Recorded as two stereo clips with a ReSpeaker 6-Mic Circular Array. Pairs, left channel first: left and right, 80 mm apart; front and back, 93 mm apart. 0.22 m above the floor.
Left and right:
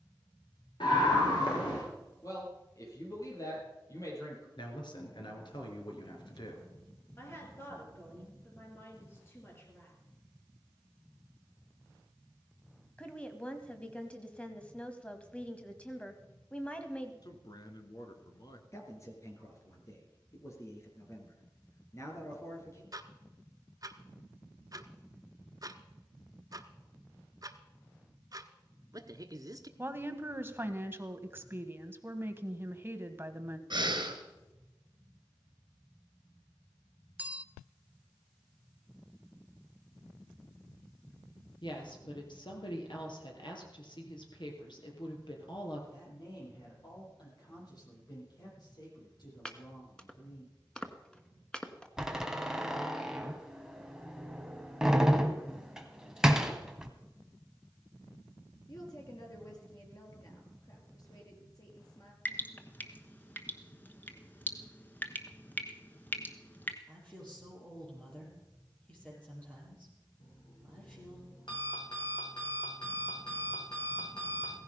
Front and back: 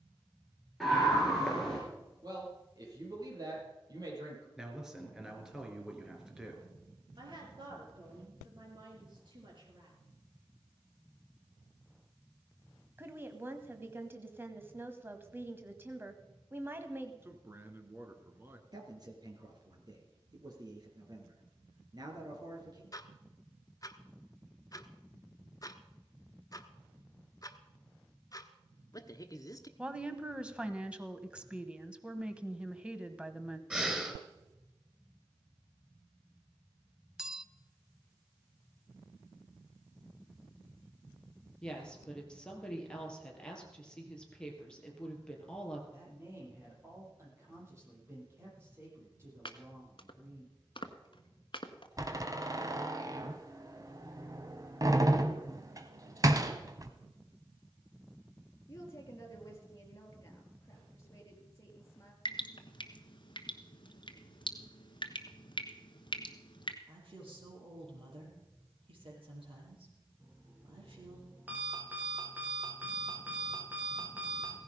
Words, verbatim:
Well, if you believe that, you may drink. Now listen, and I will tell you what you have to do. I had thought of going, but my mind was too much wrapped. Could we at once have begun to descend the snow slopes leading to the timber, we might have made... Some bran and water for mine. Captain said Pencroft one day. It was the eighth of November. Now that our fortification... What the heck is this? While the Emperor's financial expedients were making him hated by the men... Yes, but if somebody else had asked to see his papers, it would have been all up. That name had all unconsciously been kept sacred to the long green. You'll take another whiskey and milk now, Kraft persuaded Satan smile. I feel so old, Mother, he said sometimes. I feel...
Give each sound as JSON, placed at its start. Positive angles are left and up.
{"t": 0.8, "sound": "a scream", "azimuth_deg": 85, "distance_m": 4.0}
{"t": 2.2, "sound": "a man speaking", "azimuth_deg": 135, "distance_m": 7.5}
{"t": 4.6, "sound": "a man speaking", "azimuth_deg": 95, "distance_m": 3.5}
{"t": 7.2, "sound": "a woman speaking", "azimuth_deg": 150, "distance_m": 5.5}
{"t": 13.0, "sound": "a woman speaking", "azimuth_deg": 145, "distance_m": 1.2}
{"t": 17.2, "sound": "a man speaking", "azimuth_deg": 115, "distance_m": 2.0}
{"t": 18.7, "sound": "a man speaking", "azimuth_deg": 140, "distance_m": 4.0}
{"t": 22.9, "sound": "ticking", "azimuth_deg": -50, "distance_m": 1.1}
{"t": 29.8, "sound": "a woman speaking", "azimuth_deg": -115, "distance_m": 1.3}
{"t": 33.7, "sound": "breathing", "azimuth_deg": -100, "distance_m": 2.5}
{"t": 37.2, "sound": "a bell", "azimuth_deg": -110, "distance_m": 0.6}
{"t": 41.6, "sound": "a woman speaking", "azimuth_deg": 80, "distance_m": 4.5}
{"t": 45.9, "sound": "a man speaking", "azimuth_deg": 120, "distance_m": 9.0}
{"t": 49.5, "sound": "chopping", "azimuth_deg": 10, "distance_m": 1.2}
{"t": 52.0, "sound": "a door slam", "azimuth_deg": -170, "distance_m": 1.4}
{"t": 58.7, "sound": "a woman speaking", "azimuth_deg": 55, "distance_m": 5.0}
{"t": 62.2, "sound": "dripping", "azimuth_deg": 25, "distance_m": 1.2}
{"t": 66.9, "sound": "a woman speaking", "azimuth_deg": 165, "distance_m": 7.0}
{"t": 70.2, "sound": "an alarm clock", "azimuth_deg": 110, "distance_m": 6.0}